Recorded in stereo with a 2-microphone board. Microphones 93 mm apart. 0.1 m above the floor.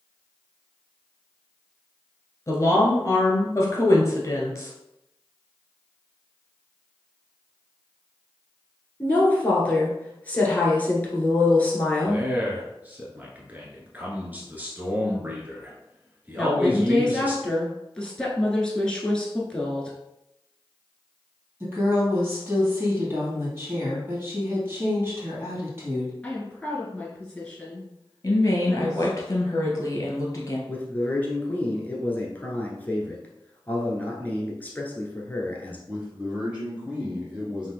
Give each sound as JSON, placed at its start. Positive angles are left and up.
{"t": 2.5, "sound": "a woman speaking", "side_deg": 35, "distance_m": 1.3}
{"t": 9.0, "sound": "a woman speaking", "side_deg": 15, "distance_m": 1.5}
{"t": 12.0, "sound": "a man speaking", "side_deg": -20, "distance_m": 1.1}
{"t": 16.4, "sound": "a woman speaking", "side_deg": 10, "distance_m": 1.1}
{"t": 21.6, "sound": "a woman speaking", "side_deg": -25, "distance_m": 2.5}
{"t": 26.2, "sound": "a woman speaking", "side_deg": 10, "distance_m": 1.8}
{"t": 28.2, "sound": "a woman speaking", "side_deg": 35, "distance_m": 1.5}
{"t": 30.7, "sound": "a man speaking", "side_deg": 20, "distance_m": 1.2}
{"t": 35.9, "sound": "a man speaking", "side_deg": -15, "distance_m": 1.7}